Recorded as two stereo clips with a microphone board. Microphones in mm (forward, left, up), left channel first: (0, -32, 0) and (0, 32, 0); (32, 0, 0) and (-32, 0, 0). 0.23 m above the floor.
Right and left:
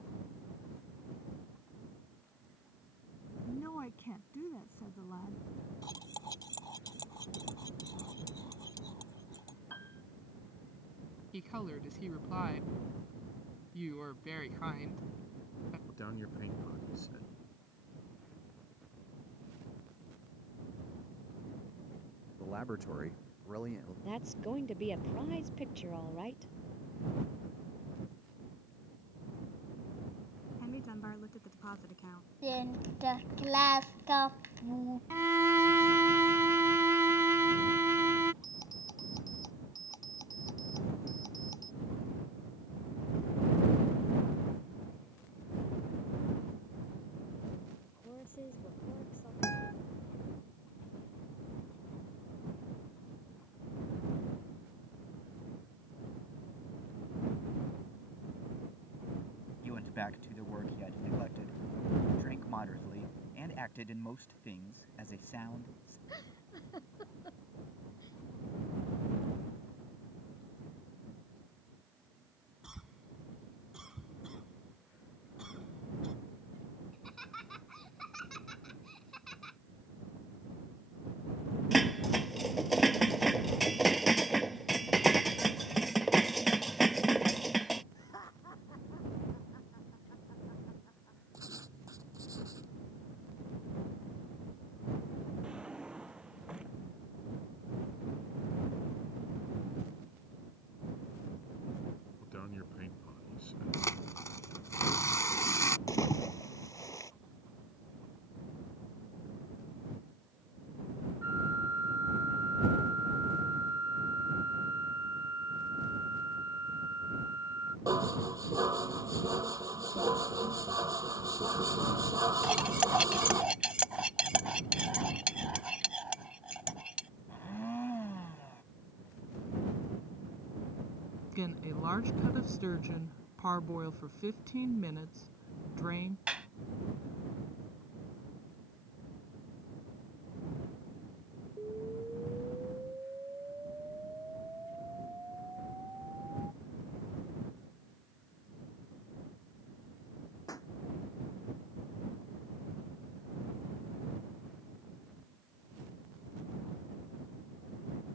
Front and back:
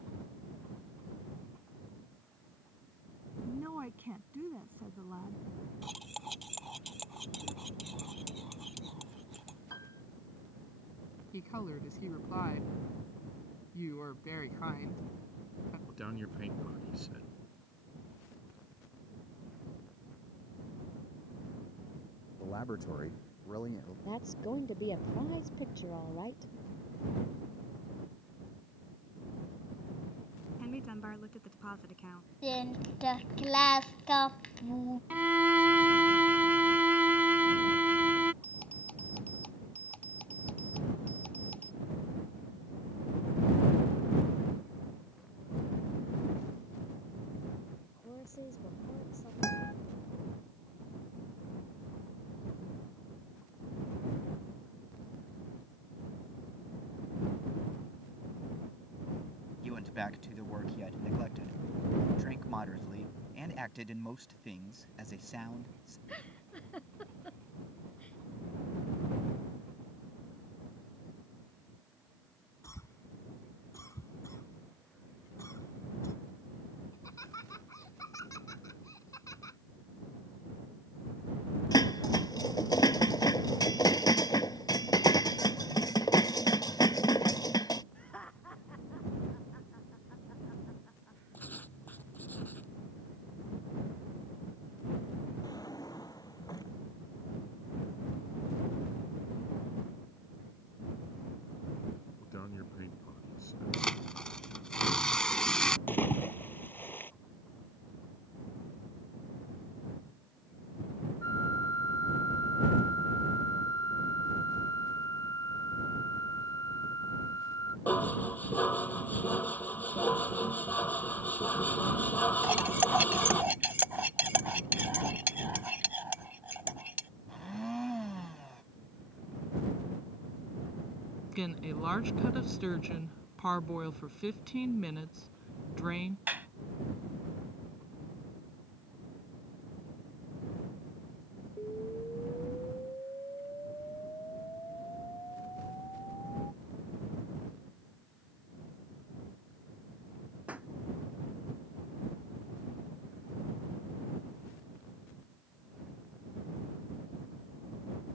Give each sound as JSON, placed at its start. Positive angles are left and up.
{"t": 3.5, "sound": "a woman speaking", "azimuth_deg": -130}
{"t": 5.8, "sound": "cutlery clinking", "azimuth_deg": -95}
{"t": 9.7, "sound": "a piano", "azimuth_deg": -35}
{"t": 11.3, "sound": "a woman speaking", "azimuth_deg": 5}
{"t": 15.9, "sound": "a man speaking", "azimuth_deg": -100}
{"t": 22.4, "sound": "a man speaking", "azimuth_deg": 0}
{"t": 24.1, "sound": "a woman speaking", "azimuth_deg": 5}
{"t": 30.6, "sound": "a woman speaking", "azimuth_deg": -75}
{"t": 32.4, "sound": "singing", "azimuth_deg": 65}
{"t": 35.1, "sound": "a violin", "azimuth_deg": 120}
{"t": 38.4, "sound": "an alarm clock", "azimuth_deg": -70}
{"t": 47.8, "sound": "a woman speaking", "azimuth_deg": -30}
{"t": 49.4, "sound": "a guitar", "azimuth_deg": -45}
{"t": 59.6, "sound": "a man speaking", "azimuth_deg": -95}
{"t": 66.1, "sound": "a giggle", "azimuth_deg": -75}
{"t": 72.6, "sound": "a cough", "azimuth_deg": 10}
{"t": 76.9, "sound": "laughter", "azimuth_deg": -10}
{"t": 81.7, "sound": "dishes clattering", "azimuth_deg": 0}
{"t": 88.0, "sound": "laughter", "azimuth_deg": -75}
{"t": 91.3, "sound": "writing", "azimuth_deg": 60}
{"t": 95.4, "sound": "a drawer", "azimuth_deg": 15}
{"t": 102.2, "sound": "a man speaking", "azimuth_deg": -20}
{"t": 103.7, "sound": "tearing paper", "azimuth_deg": -80}
{"t": 105.9, "sound": "a splash", "azimuth_deg": -60}
{"t": 111.2, "sound": "a flute", "azimuth_deg": 40}
{"t": 117.9, "sound": "dishes clattering", "azimuth_deg": 60}
{"t": 122.4, "sound": "cutlery clinking", "azimuth_deg": 150}
{"t": 127.3, "sound": "a blender", "azimuth_deg": -80}
{"t": 131.3, "sound": "a woman speaking", "azimuth_deg": 95}
{"t": 136.3, "sound": "a clap", "azimuth_deg": 145}
{"t": 141.6, "sound": "an explosion", "azimuth_deg": 25}
{"t": 150.5, "sound": "a pop", "azimuth_deg": -115}